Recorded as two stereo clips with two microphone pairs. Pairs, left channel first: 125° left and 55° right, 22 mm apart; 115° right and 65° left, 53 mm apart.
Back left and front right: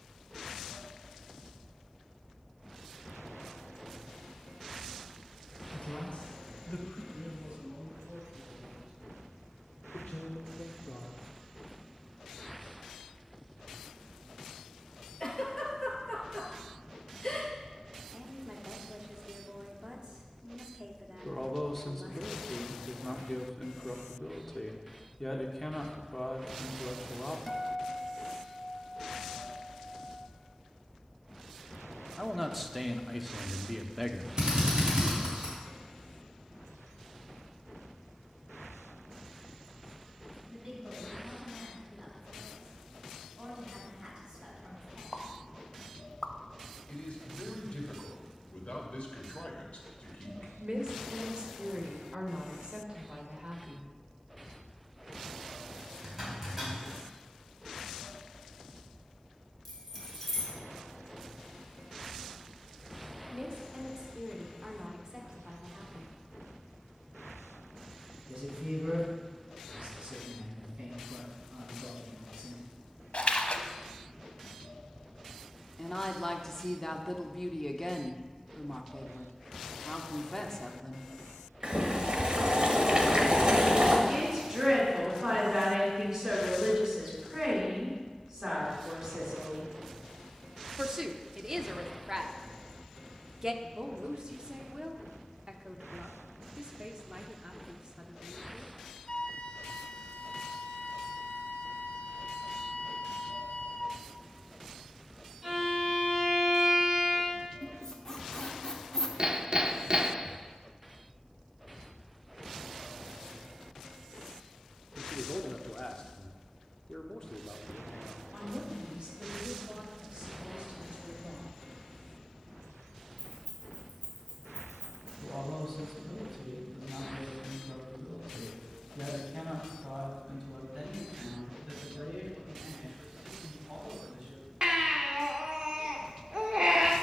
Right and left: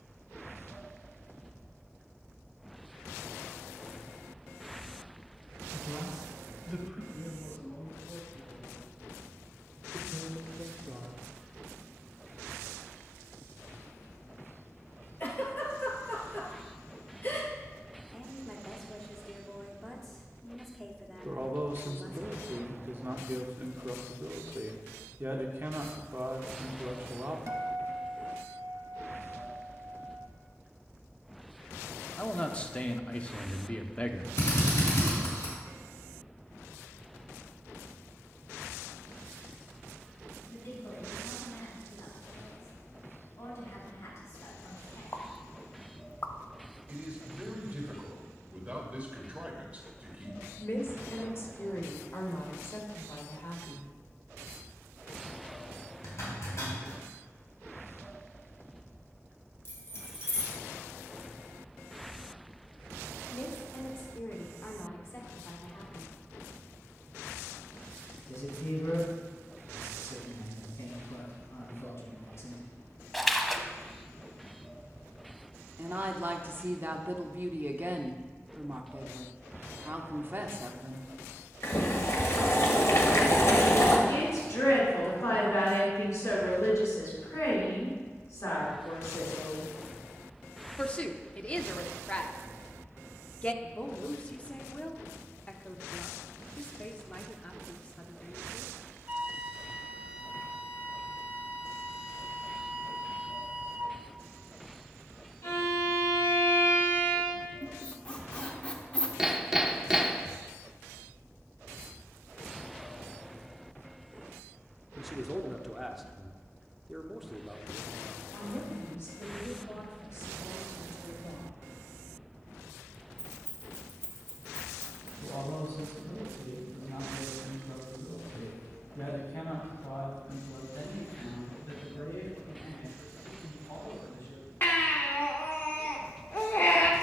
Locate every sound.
5.7 s a man speaking: 145° left, 1.6 m
7.1 s a man speaking: 75° right, 2.5 m
9.9 s a man speaking: 125° left, 1.0 m
15.2 s a giggle: 170° right, 1.9 m
18.1 s a woman speaking: 45° right, 1.4 m
21.2 s a man speaking: 55° left, 1.1 m
27.5 s a guitar: 40° left, 0.9 m
32.2 s a man speaking: 140° right, 0.7 m
34.4 s a drill: 105° right, 3.5 m
40.5 s a woman speaking: 115° right, 4.5 m
45.1 s a pop: 165° right, 0.7 m
46.9 s a man speaking: 125° left, 2 m
50.6 s a woman speaking: 95° right, 1.7 m
56.0 s a zipper: 135° right, 4 m
59.6 s keys jangling: 150° right, 3 m
63.3 s a woman speaking: 115° right, 1.2 m
68.3 s a man speaking: 100° right, 4 m
73.1 s a splash: 150° left, 0.8 m
75.8 s a woman speaking: 65° left, 0.8 m
81.6 s boiling: 95° right, 1.5 m
84.1 s a woman speaking: 125° right, 4.5 m
90.8 s a woman speaking: 95° right, 0.7 m
93.6 s a woman speaking: 75° right, 0.8 m
99.1 s a flute: 120° left, 0.7 m
105.4 s a violin: 125° right, 4.5 m
107.6 s a squeak: 175° right, 0.9 m
109.2 s hammering: 15° right, 0.7 m
115.0 s a man speaking: 150° left, 0.8 m
118.3 s a woman speaking: 95° right, 3 m
123.2 s keys jangling: 90° right, 3 m
125.2 s a man speaking: 145° right, 3.5 m
130.7 s a man speaking: 100° right, 3.5 m
134.6 s a baby crying: 95° right, 1.2 m